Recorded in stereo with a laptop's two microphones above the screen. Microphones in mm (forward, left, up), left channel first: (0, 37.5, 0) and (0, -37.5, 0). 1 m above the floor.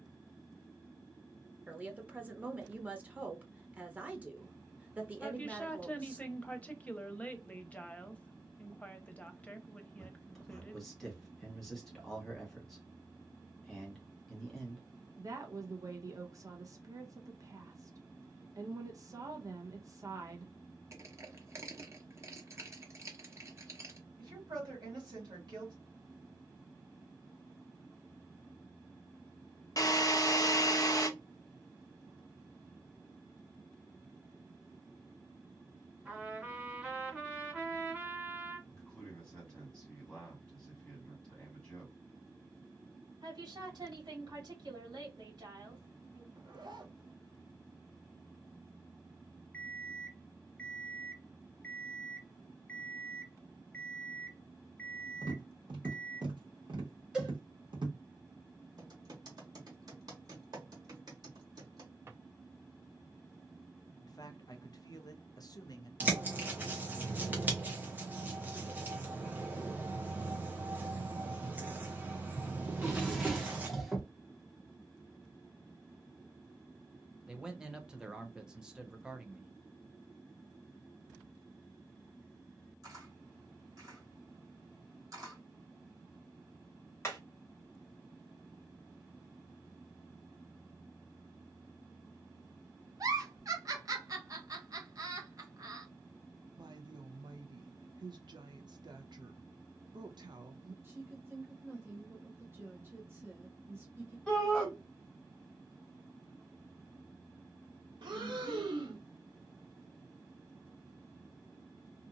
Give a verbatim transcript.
Early at the present moment, you must hope, as I do, that the Have enigmatical... Have you shot anything particular lately, Giles? Inquired the doctor when he had concluded. It was stiff and resisted all her efforts. And, in the end... That was the way the oak saw the spirits of the past. And when it saw them, it sighed. Is your brother innocent or guilty? Concluding the sentence, he laughed as if he had meant to aim a joke. Have you shot anything particular lately, Giles? In fact, I could feel it assuming an... They went in up to their armpits and stood regarding me. By the Almighty, his giant stature. Oh, Tal. She could think of nothing but what the judge had said, and speaking...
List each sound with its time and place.
1.7 s a woman speaking: 20° right (ahead or behind), 0.9 m
5.2 s a woman speaking: 20° left (ahead or behind), 0.7 m
10.0 s a man speaking: 5° left (ahead or behind), 1.1 m
15.2 s a woman speaking: 45° right (ahead or behind), 0.7 m
20.9 s crushing: 35° right (ahead or behind), 0.9 m
24.2 s a woman speaking: 65° right (ahead or behind), 1.7 m
29.8 s a drill: 45° left (ahead or behind), 0.6 m
36.0 s a trumpet: 20° right (ahead or behind), 0.8 m
38.7 s a man speaking: 10° left (ahead or behind), 1.8 m
43.2 s a woman speaking: 60° right (ahead or behind), 1.7 m
46.4 s a zipper: 65° right (ahead or behind), 0.7 m
49.5 s an alarm clock: 15° left (ahead or behind), 0.7 m
55.2 s tapping: 75° right (ahead or behind), 1.2 m
57.1 s a cowbell: 10° right (ahead or behind), 1.2 m
58.8 s typing on a keyboard: 55° right (ahead or behind), 1.2 m
62.1 s a drawer: 30° right (ahead or behind), 0.6 m
64.0 s a man speaking: 55° left (ahead or behind), 0.6 m
66.0 s a bird: 20° right (ahead or behind), 0.9 m
72.7 s a drawer: centre (ahead or behind), 0.6 m
77.3 s a man speaking: 10° right (ahead or behind), 0.6 m
82.8 s a camera shutter: 50° right (ahead or behind), 1.5 m
87.0 s hammering: 30° left (ahead or behind), 1.2 m
93.0 s a giggle: 45° right (ahead or behind), 0.7 m
96.6 s a woman speaking: 65° right (ahead or behind), 0.6 m
100.8 s a woman speaking: 30° right (ahead or behind), 1.0 m
104.3 s a shout: 10° left (ahead or behind), 1.7 m
108.0 s breathing: 85° right, 1.0 m